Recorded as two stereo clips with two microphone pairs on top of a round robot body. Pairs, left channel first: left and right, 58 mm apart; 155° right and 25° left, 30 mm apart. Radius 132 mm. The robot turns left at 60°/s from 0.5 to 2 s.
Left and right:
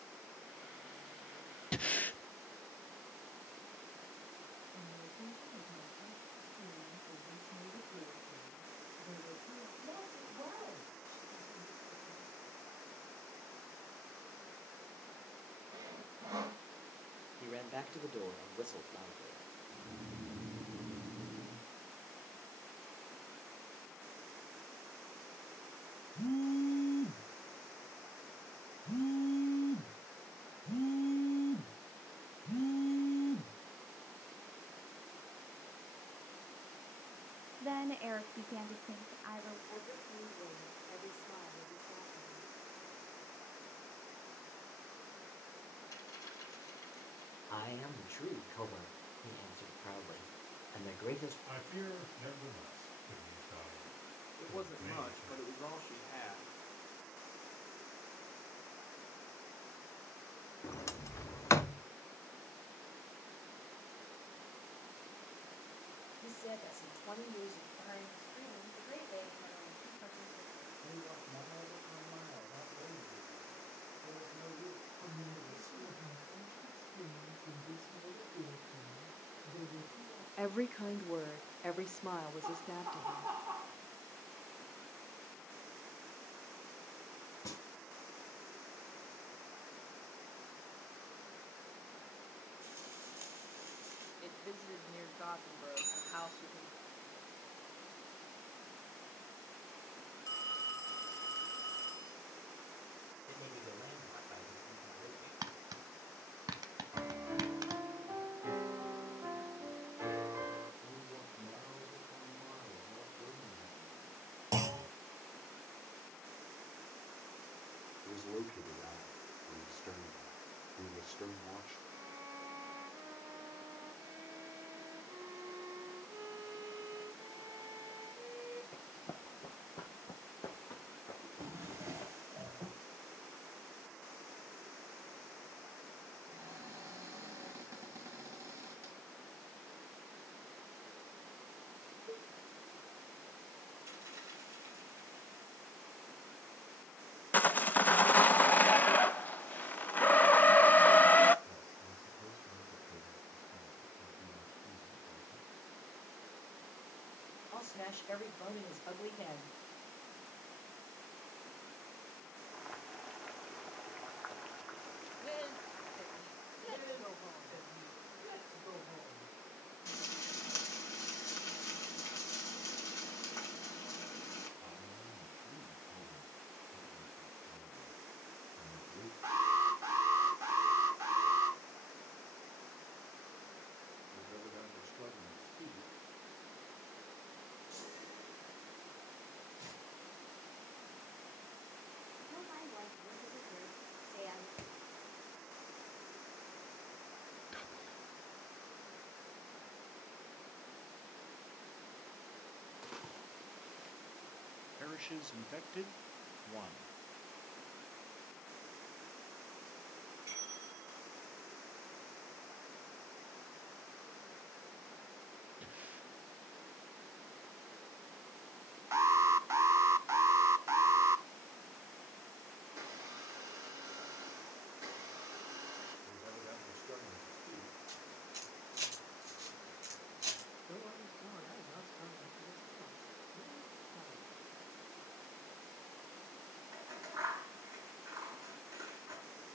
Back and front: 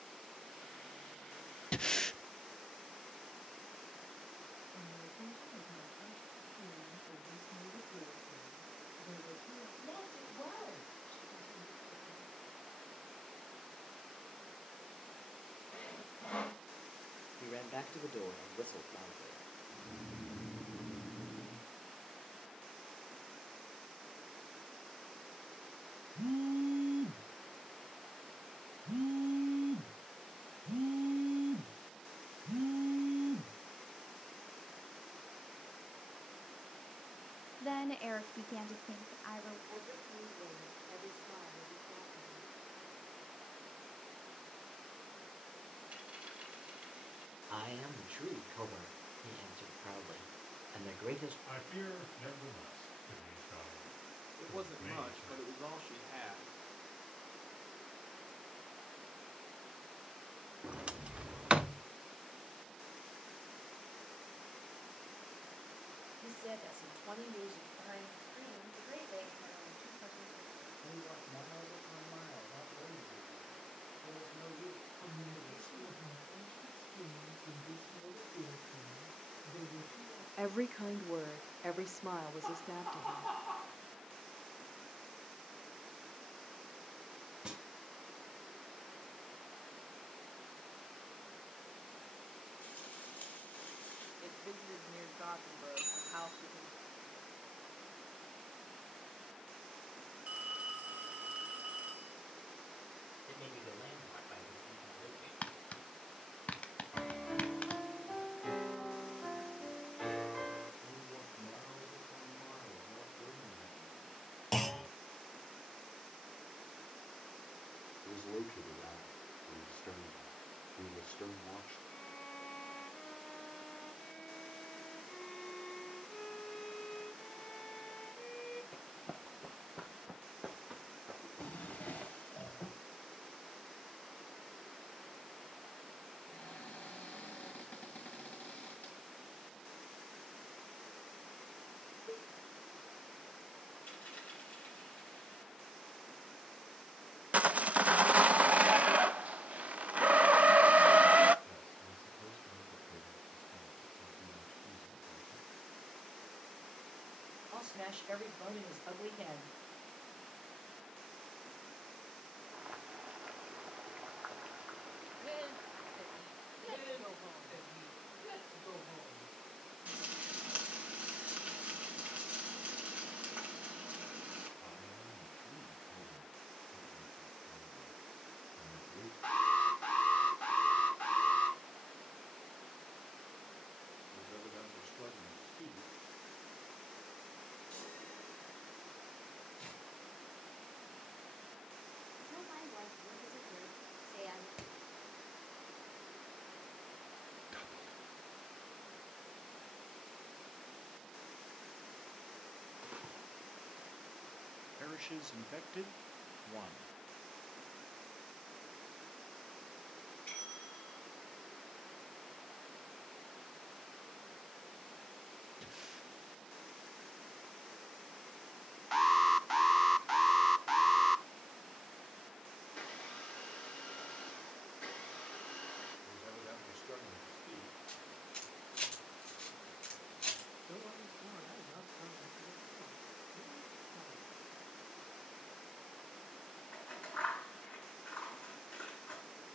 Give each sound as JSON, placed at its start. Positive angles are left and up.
{"t": 1.7, "sound": "breathing", "azimuth_deg": 160, "distance_m": 0.5}
{"t": 4.7, "sound": "a woman speaking", "azimuth_deg": -130, "distance_m": 4.0}
{"t": 9.8, "sound": "a woman speaking", "azimuth_deg": -120, "distance_m": 4.5}
{"t": 15.7, "sound": "sawing", "azimuth_deg": -105, "distance_m": 1.0}
{"t": 17.4, "sound": "a man speaking", "azimuth_deg": -160, "distance_m": 1.4}
{"t": 19.7, "sound": "snoring", "azimuth_deg": -125, "distance_m": 5.5}
{"t": 26.1, "sound": "a phone buzzing", "azimuth_deg": 40, "distance_m": 2.5}
{"t": 37.6, "sound": "a woman speaking", "azimuth_deg": -110, "distance_m": 0.8}
{"t": 39.7, "sound": "a woman speaking", "azimuth_deg": 55, "distance_m": 1.7}
{"t": 45.9, "sound": "a dropped coin", "azimuth_deg": 75, "distance_m": 3.5}
{"t": 47.5, "sound": "a man speaking", "azimuth_deg": 60, "distance_m": 1.9}
{"t": 51.5, "sound": "a man speaking", "azimuth_deg": -115, "distance_m": 4.5}
{"t": 54.4, "sound": "a man speaking", "azimuth_deg": 80, "distance_m": 1.9}
{"t": 60.6, "sound": "a sliding door", "azimuth_deg": 75, "distance_m": 0.9}
{"t": 66.2, "sound": "a woman speaking", "azimuth_deg": 70, "distance_m": 2.5}
{"t": 67.8, "sound": "a woman speaking", "azimuth_deg": 50, "distance_m": 3.5}
{"t": 70.8, "sound": "a man speaking", "azimuth_deg": -100, "distance_m": 3.5}
{"t": 75.0, "sound": "a woman speaking", "azimuth_deg": -130, "distance_m": 6.5}
{"t": 80.4, "sound": "a woman speaking", "azimuth_deg": 135, "distance_m": 0.8}
{"t": 82.4, "sound": "laughter", "azimuth_deg": -65, "distance_m": 2.0}
{"t": 87.5, "sound": "a snare drum", "azimuth_deg": 85, "distance_m": 4.0}
{"t": 92.6, "sound": "frying", "azimuth_deg": -135, "distance_m": 3.5}
{"t": 94.2, "sound": "a woman speaking", "azimuth_deg": 25, "distance_m": 0.8}
{"t": 95.8, "sound": "a bell", "azimuth_deg": 55, "distance_m": 3.5}
{"t": 100.3, "sound": "a phone ringing", "azimuth_deg": 70, "distance_m": 1.9}
{"t": 103.3, "sound": "a man speaking", "azimuth_deg": -120, "distance_m": 5.5}
{"t": 105.4, "sound": "tapping", "azimuth_deg": -105, "distance_m": 0.5}
{"t": 106.9, "sound": "a piano", "azimuth_deg": -75, "distance_m": 1.2}
{"t": 110.8, "sound": "a man speaking", "azimuth_deg": -130, "distance_m": 3.5}
{"t": 114.5, "sound": "a clunk", "azimuth_deg": -70, "distance_m": 0.9}
{"t": 118.0, "sound": "a man speaking", "azimuth_deg": 180, "distance_m": 1.7}
{"t": 121.9, "sound": "a violin", "azimuth_deg": -95, "distance_m": 1.6}
{"t": 128.7, "sound": "running footsteps", "azimuth_deg": 150, "distance_m": 0.8}
{"t": 131.2, "sound": "a drawer", "azimuth_deg": -130, "distance_m": 1.5}
{"t": 136.3, "sound": "a cupboard door", "azimuth_deg": -125, "distance_m": 6.5}
{"t": 142.1, "sound": "a cowbell", "azimuth_deg": -115, "distance_m": 6.0}
{"t": 143.9, "sound": "a dropped coin", "azimuth_deg": -130, "distance_m": 6.0}
{"t": 147.3, "sound": "sawing", "azimuth_deg": 45, "distance_m": 0.5}
{"t": 151.4, "sound": "a man speaking", "azimuth_deg": -105, "distance_m": 5.5}
{"t": 157.5, "sound": "a man speaking", "azimuth_deg": 85, "distance_m": 2.0}
{"t": 162.5, "sound": "boiling", "azimuth_deg": 0, "distance_m": 1.6}
{"t": 165.2, "sound": "a woman speaking", "azimuth_deg": 55, "distance_m": 1.1}
{"t": 166.6, "sound": "a woman speaking", "azimuth_deg": -105, "distance_m": 5.0}
{"t": 169.8, "sound": "frying", "azimuth_deg": 60, "distance_m": 3.0}
{"t": 174.6, "sound": "a man speaking", "azimuth_deg": -130, "distance_m": 4.5}
{"t": 179.2, "sound": "an alarm", "azimuth_deg": -120, "distance_m": 5.0}
{"t": 184.1, "sound": "a man speaking", "azimuth_deg": -85, "distance_m": 2.5}
{"t": 187.7, "sound": "a chime", "azimuth_deg": -105, "distance_m": 5.0}
{"t": 189.6, "sound": "tearing paper", "azimuth_deg": -100, "distance_m": 4.5}
{"t": 192.3, "sound": "a woman speaking", "azimuth_deg": -40, "distance_m": 1.4}
{"t": 194.6, "sound": "hammering", "azimuth_deg": -40, "distance_m": 2.5}
{"t": 197.5, "sound": "whispering", "azimuth_deg": 40, "distance_m": 0.8}
{"t": 202.8, "sound": "a splash", "azimuth_deg": -5, "distance_m": 1.1}
{"t": 204.8, "sound": "a man speaking", "azimuth_deg": -25, "distance_m": 0.8}
{"t": 210.2, "sound": "a bell", "azimuth_deg": -115, "distance_m": 6.0}
{"t": 215.6, "sound": "breathing", "azimuth_deg": -50, "distance_m": 1.5}
{"t": 218.9, "sound": "an alarm", "azimuth_deg": -70, "distance_m": 0.6}
{"t": 222.7, "sound": "a blender", "azimuth_deg": -105, "distance_m": 5.0}
{"t": 226.1, "sound": "a man speaking", "azimuth_deg": -60, "distance_m": 2.0}
{"t": 227.9, "sound": "a camera shutter", "azimuth_deg": -95, "distance_m": 5.5}
{"t": 230.7, "sound": "a man speaking", "azimuth_deg": 0, "distance_m": 1.8}
{"t": 236.7, "sound": "scissors", "azimuth_deg": -110, "distance_m": 6.5}